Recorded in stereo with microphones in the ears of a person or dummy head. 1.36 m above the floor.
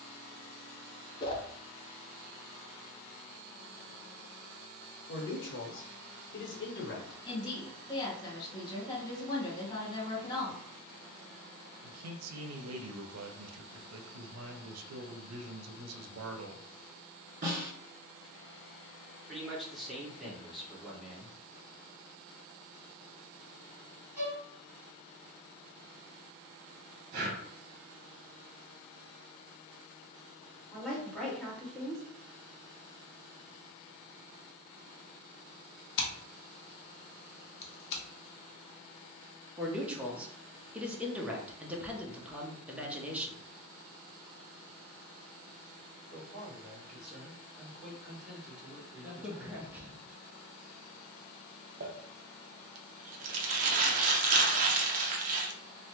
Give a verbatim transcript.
For neutrals, it is indirect. Indeed, we had so much leisure that it is a wonder they thought it ever up at all. "I can't see any lady," replied Mister Pickwick, whose mind was filled with visions of Missus Bardell. "Pretty much the same thing," whispered one man. I like bright happy things. For neutrals, it is indirect and dependent upon imagination. "So far as I am concerned, I'm quite contented to work for you, Mister Pickwick."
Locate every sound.
1.2 s a whoosh: 30° left (ahead or behind), 0.6 m
5.1 s a man speaking: 55° left (ahead or behind), 1.0 m
7.2 s a woman speaking: 25° left (ahead or behind), 1.4 m
11.8 s a man speaking: 80° right, 0.6 m
17.4 s a snare drum: 40° right (ahead or behind), 1.6 m
19.3 s a man speaking: centre (ahead or behind), 1.4 m
24.2 s a violin: 10° right (ahead or behind), 1.6 m
27.1 s breathing: 55° right (ahead or behind), 0.9 m
30.7 s a woman speaking: 5° left (ahead or behind), 1.5 m
36.0 s scissors: 65° left (ahead or behind), 0.7 m
39.6 s a man speaking: 5° right (ahead or behind), 0.7 m
46.1 s a man speaking: centre (ahead or behind), 1.7 m
49.0 s a crack: 5° right (ahead or behind), 0.7 m
51.8 s crumpling: 35° right (ahead or behind), 0.5 m